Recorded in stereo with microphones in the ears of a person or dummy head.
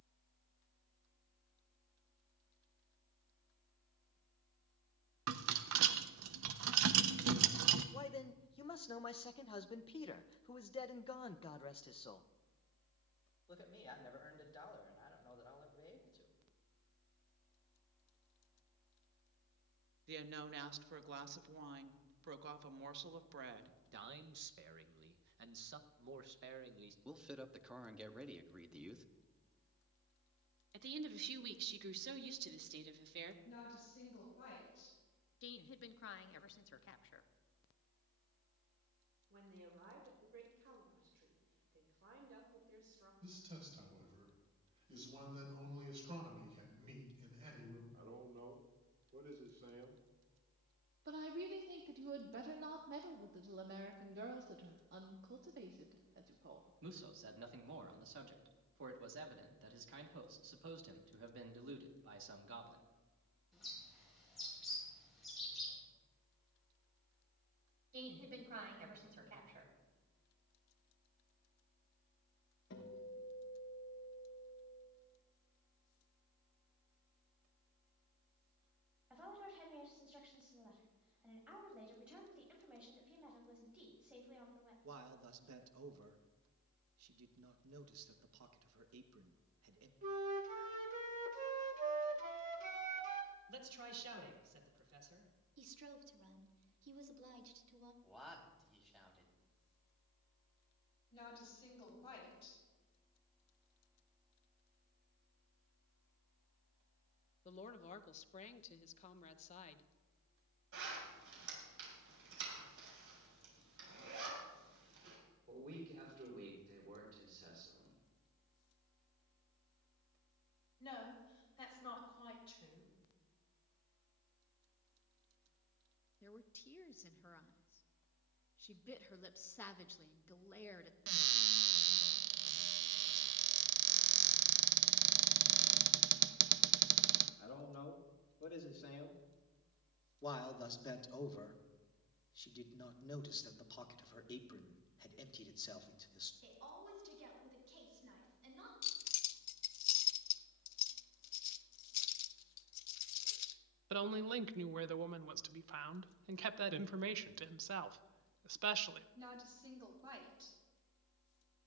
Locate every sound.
5.3 s a rattle: 70° right (ahead or behind), 0.7 m
7.9 s a man speaking: 25° left (ahead or behind), 0.6 m
13.5 s a man speaking: 20° left (ahead or behind), 2.5 m
20.1 s a woman speaking: 60° right (ahead or behind), 0.9 m
23.9 s a man speaking: 55° right (ahead or behind), 0.8 m
27.1 s a man speaking: 5° right (ahead or behind), 0.7 m
30.7 s a woman speaking: 55° right (ahead or behind), 1.2 m
33.4 s a woman speaking: 50° left (ahead or behind), 5 m
35.4 s a woman speaking: 60° left (ahead or behind), 0.9 m
39.3 s a woman speaking: 60° right (ahead or behind), 2.5 m
43.2 s a man speaking: 35° right (ahead or behind), 4.5 m
47.9 s a man speaking: 50° right (ahead or behind), 3 m
51.0 s a woman speaking: 55° right (ahead or behind), 1.0 m
56.8 s a man speaking: 65° right (ahead or behind), 1.4 m
63.5 s a bird: centre (ahead or behind), 5.5 m
67.9 s a woman speaking: 45° right (ahead or behind), 4 m
72.7 s a guitar: 60° left (ahead or behind), 3 m
79.1 s a woman speaking: 5° right (ahead or behind), 6 m
84.8 s a man speaking: 80° right, 1.0 m
90.0 s a flute: 40° right (ahead or behind), 1.4 m
93.5 s a man speaking: 80° right, 3 m
95.6 s a woman speaking: 75° right (ahead or behind), 2 m
98.0 s a man speaking: centre (ahead or behind), 3.5 m
101.1 s a woman speaking: 25° left (ahead or behind), 4 m
107.5 s a woman speaking: 35° left (ahead or behind), 0.7 m
110.7 s a zipper: 70° right (ahead or behind), 6 m
115.5 s a man speaking: 55° right (ahead or behind), 4 m
120.8 s a woman speaking: 25° left (ahead or behind), 3.5 m
126.2 s a woman speaking: 10° left (ahead or behind), 0.6 m
131.1 s a cupboard door: 60° right (ahead or behind), 0.5 m
137.4 s a man speaking: 75° left (ahead or behind), 1.9 m
140.2 s a man speaking: 20° left (ahead or behind), 1.4 m
146.4 s a woman speaking: 70° right (ahead or behind), 5 m
148.8 s keys jangling: 90° left, 0.6 m
153.9 s a woman speaking: 75° right (ahead or behind), 0.7 m
159.2 s a woman speaking: 20° right (ahead or behind), 2.5 m